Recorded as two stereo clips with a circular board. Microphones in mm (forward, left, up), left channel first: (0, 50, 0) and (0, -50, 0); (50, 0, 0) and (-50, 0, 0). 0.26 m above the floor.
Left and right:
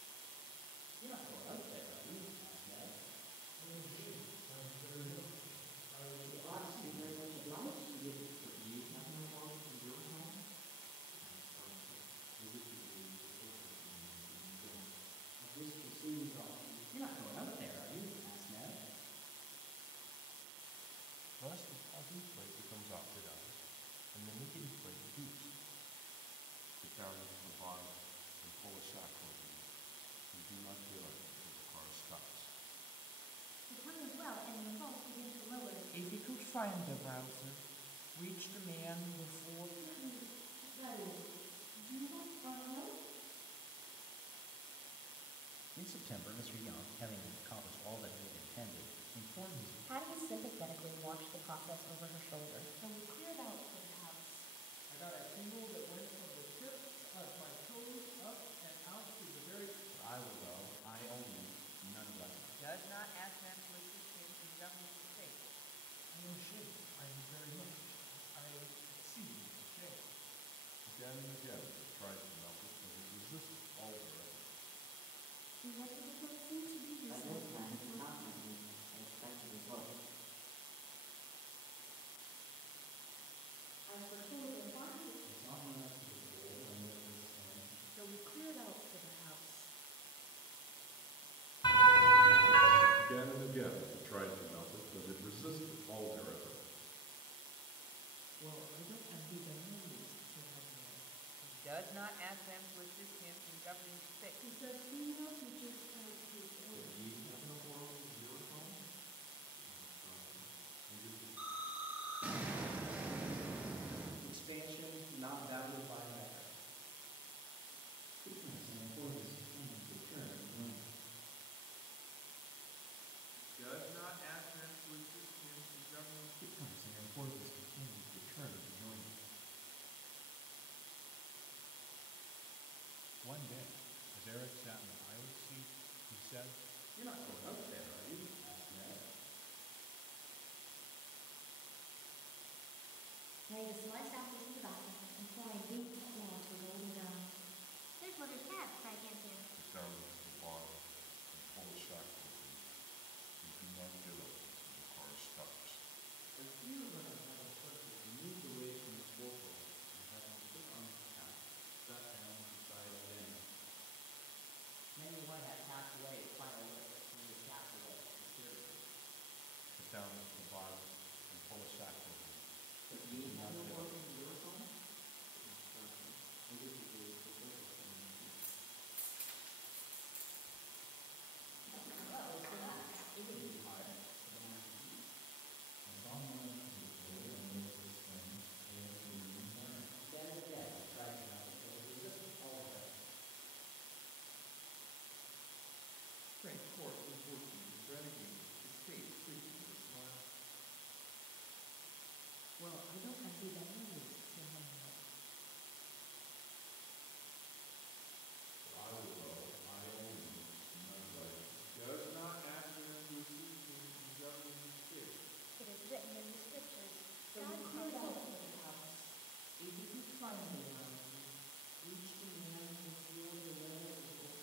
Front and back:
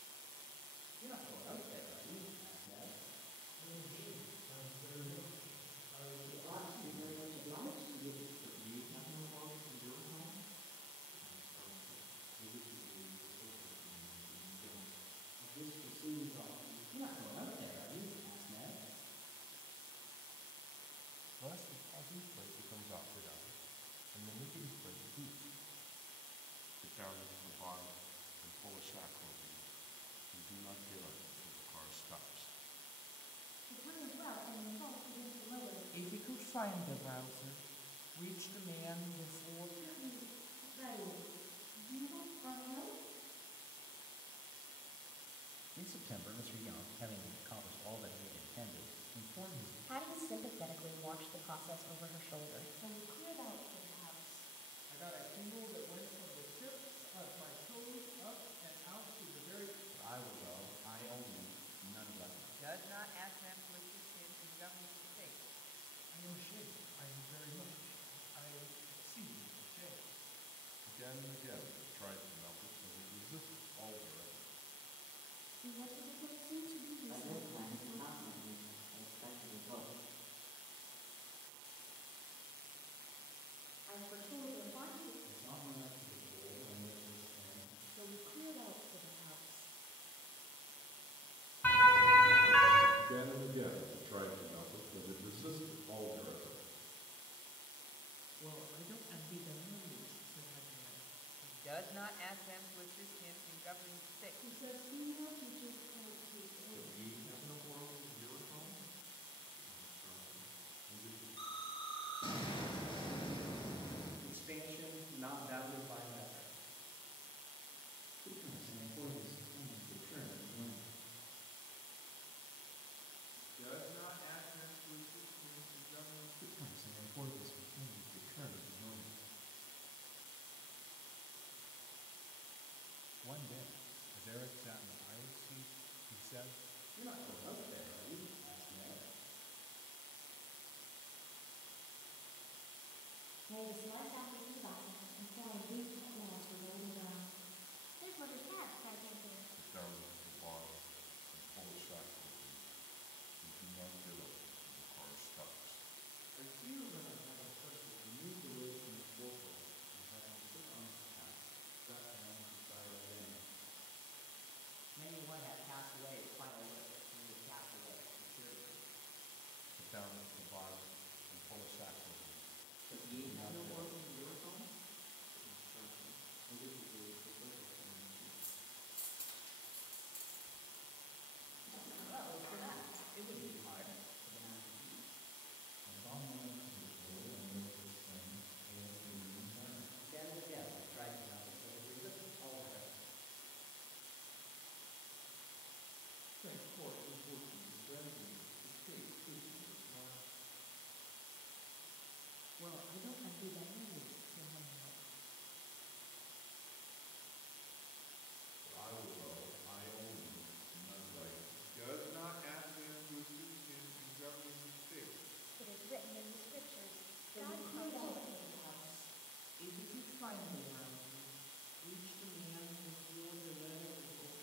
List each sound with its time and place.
1.0 s a man speaking: 110° right, 8.5 m
3.6 s a man speaking: 40° left, 7 m
6.2 s a woman speaking: 160° right, 6 m
8.4 s a man speaking: 95° right, 8 m
15.4 s a man speaking: 120° right, 5 m
16.9 s a man speaking: 175° right, 5.5 m
21.4 s a man speaking: 165° right, 1.2 m
26.8 s a man speaking: 95° right, 1.5 m
33.7 s a woman speaking: 10° left, 3 m
35.9 s a woman speaking: 35° left, 1.2 m
39.8 s a woman speaking: 90° right, 4 m
45.8 s a man speaking: 155° left, 1.0 m
49.9 s a woman speaking: 95° right, 1.1 m
52.8 s a woman speaking: 30° left, 2 m
54.9 s a woman speaking: 125° left, 2 m
59.9 s a man speaking: 140° left, 1.4 m
62.4 s a man speaking: 130° left, 1.2 m
66.1 s a man speaking: 50° left, 1.9 m
70.9 s a man speaking: 115° left, 1.6 m
75.6 s a woman speaking: 150° left, 2.5 m
77.1 s a man speaking: 140° right, 8 m
83.9 s a woman speaking: 80° left, 7 m
85.2 s a man speaking: 100° right, 5.5 m
88.0 s a woman speaking: 175° left, 2.5 m
91.6 s a siren: 70° left, 4 m; by 92.9 s 90° left, 5 m
93.0 s a man speaking: 170° left, 3.5 m
98.4 s a woman speaking: 80° right, 3 m
101.4 s a man speaking: 65° right, 0.9 m
104.4 s a woman speaking: 170° right, 3.5 m
106.7 s a man speaking: 105° right, 4.5 m
111.4 s an explosion: 15° right, 4 m
114.2 s a man speaking: 115° right, 4.5 m
118.2 s a man speaking: 80° right, 4.5 m
123.4 s a man speaking: straight ahead, 3.5 m
126.4 s a man speaking: 145° right, 1.6 m
133.2 s a man speaking: 150° right, 1.1 m
137.0 s a man speaking: 150° right, 4 m
143.5 s a woman speaking: 5° right, 4 m
148.0 s a woman speaking: 5° left, 2.5 m
149.6 s a man speaking: 15° left, 1.7 m
156.3 s a man speaking: 90° right, 6.5 m
158.0 s a man speaking: 165° left, 3.5 m
165.0 s a man speaking: 120° right, 2 m
169.8 s a man speaking: 25° left, 1.4 m
172.9 s a man speaking: 90° right, 7 m
178.4 s keys jangling: 15° right, 4 m
182.1 s a man speaking: 115° left, 5 m
185.8 s a man speaking: 115° left, 5 m
190.0 s a man speaking: 70° left, 5 m
196.4 s a woman speaking: 5° left, 3.5 m
202.6 s a woman speaking: 140° left, 2.5 m
208.6 s a man speaking: 70° left, 7.5 m
211.5 s a man speaking: 95° left, 4.5 m
215.6 s a woman speaking: 65° left, 1.1 m
217.3 s a woman speaking: 15° left, 7 m
219.6 s a woman speaking: 70° right, 3.5 m